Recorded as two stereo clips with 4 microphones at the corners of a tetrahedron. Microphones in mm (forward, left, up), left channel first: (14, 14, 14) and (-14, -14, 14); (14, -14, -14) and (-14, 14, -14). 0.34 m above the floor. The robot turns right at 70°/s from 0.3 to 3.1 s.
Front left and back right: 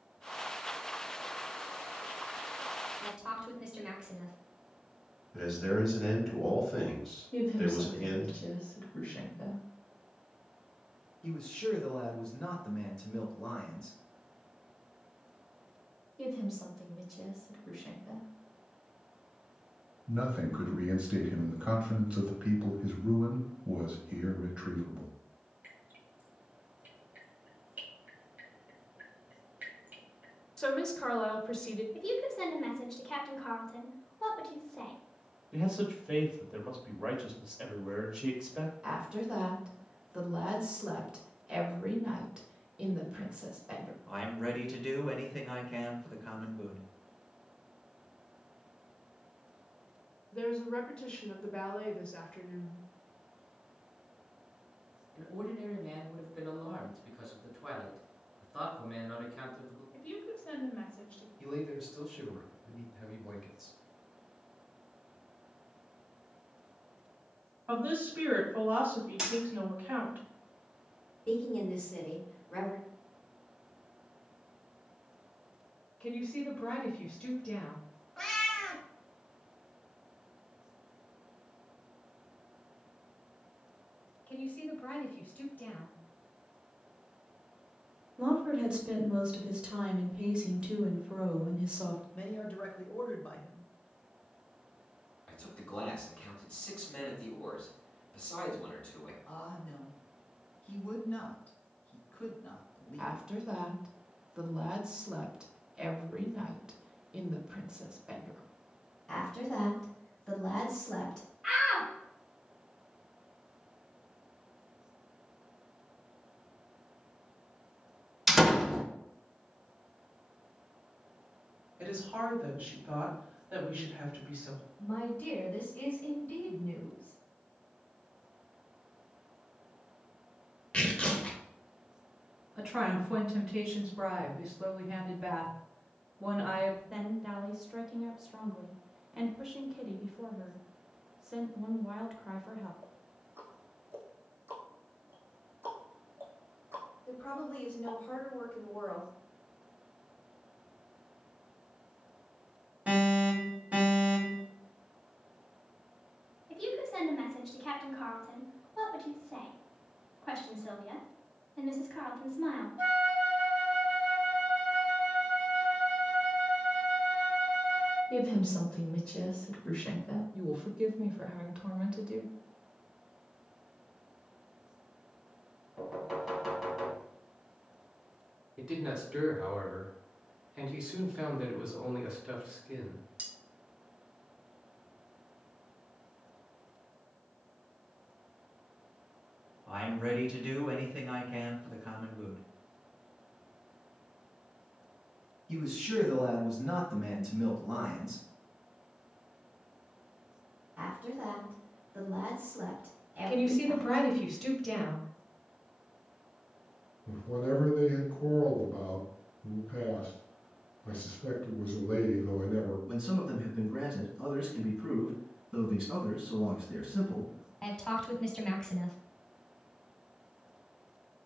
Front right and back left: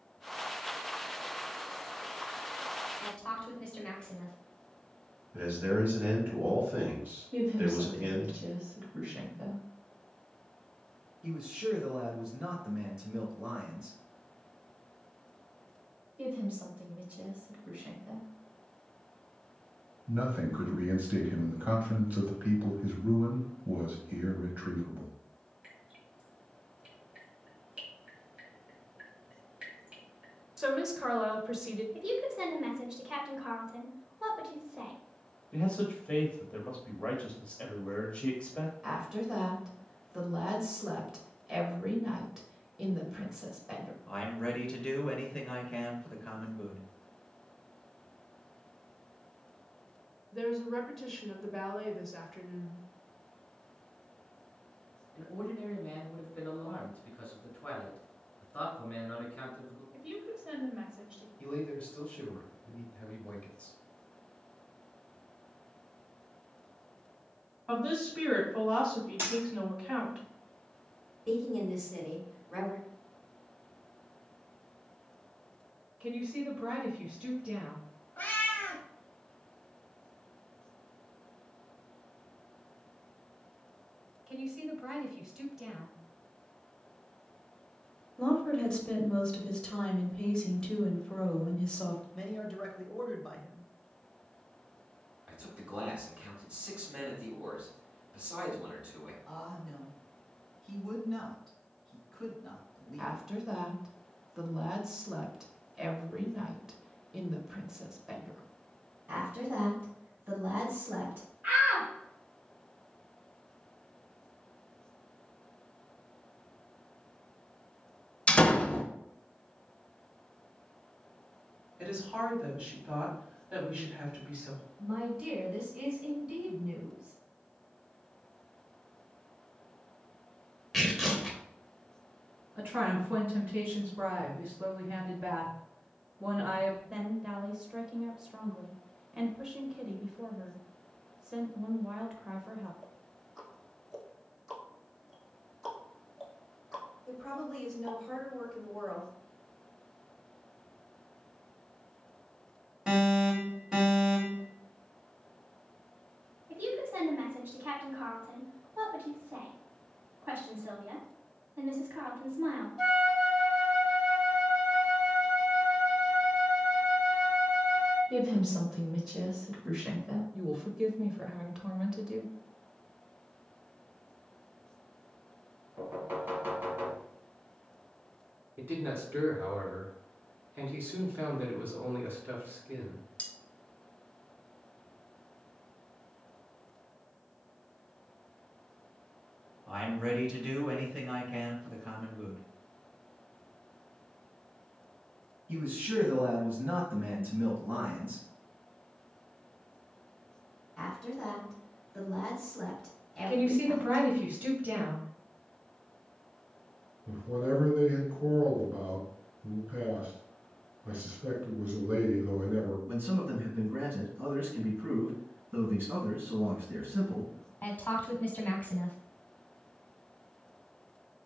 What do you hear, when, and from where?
3.0 s a woman speaking: 95° right, 1.2 m; by 4.3 s 90° right, 1.2 m
5.3 s a man speaking: 130° left, 1.8 m
7.3 s a woman speaking: 90° left, 1.2 m
11.2 s a man speaking: 95° left, 1.0 m
16.2 s a woman speaking: 135° left, 1.8 m
20.1 s a man speaking: 165° left, 1.5 m
25.6 s dripping: 170° right, 1.7 m
30.6 s a woman speaking: 85° left, 0.8 m
31.9 s a woman speaking: 100° left, 1.0 m
35.5 s a man speaking: 80° right, 1.3 m
38.8 s a woman speaking: 170° right, 1.3 m
44.1 s a man speaking: 65° right, 0.9 m
50.3 s a woman speaking: 35° left, 0.8 m
55.1 s a man speaking: 55° right, 1.7 m
59.9 s a woman speaking: 80° left, 1.3 m
61.4 s a man speaking: 60° right, 1.6 m
67.7 s a woman speaking: 160° right, 2 m
69.2 s a dropped coin: 150° left, 2.5 m
71.3 s a woman speaking: 55° left, 1.4 m
76.0 s a woman speaking: 100° left, 1.0 m
78.2 s a cat meowing: 35° right, 1.0 m
84.3 s a woman speaking: 60° left, 1.6 m
88.2 s a woman speaking: 100° right, 1.1 m
92.1 s a man speaking: 30° left, 1.1 m
95.3 s a man speaking: 95° left, 2 m
99.3 s a woman speaking: 35° left, 1.5 m
103.0 s a woman speaking: 170° right, 0.9 m
109.1 s a woman speaking: 125° left, 2.5 m
111.4 s a shout: 145° left, 2 m
118.3 s a door slam: 60° right, 0.5 m
121.8 s a woman speaking: 170° right, 2 m
124.8 s a woman speaking: 75° left, 1.7 m
130.7 s tearing paper: 50° left, 1.0 m
132.6 s a woman speaking: 160° left, 2.5 m
136.9 s a woman speaking: 165° left, 0.8 m
142.8 s ticking: 145° right, 1.4 m
147.1 s a woman speaking: 45° left, 1.5 m
152.9 s an alarm: 165° right, 2.5 m
156.5 s a woman speaking: 125° left, 2 m
162.8 s a flute: 155° right, 1.6 m
168.1 s a woman speaking: 85° left, 1.2 m
170.3 s a woman speaking: 170° right, 0.9 m
175.8 s knocking: 135° left, 1.7 m
178.6 s a man speaking: 155° left, 2.5 m
183.2 s cutlery clinking: 90° right, 0.9 m
189.7 s a man speaking: 175° right, 1.6 m
195.5 s a man speaking: 145° left, 2 m
200.8 s a woman speaking: 140° right, 1.8 m
203.3 s a woman speaking: 130° left, 1.4 m
207.1 s a man speaking: 100° left, 2 m
212.9 s a man speaking: 130° left, 2.5 m
217.6 s a woman speaking: 25° right, 1.6 m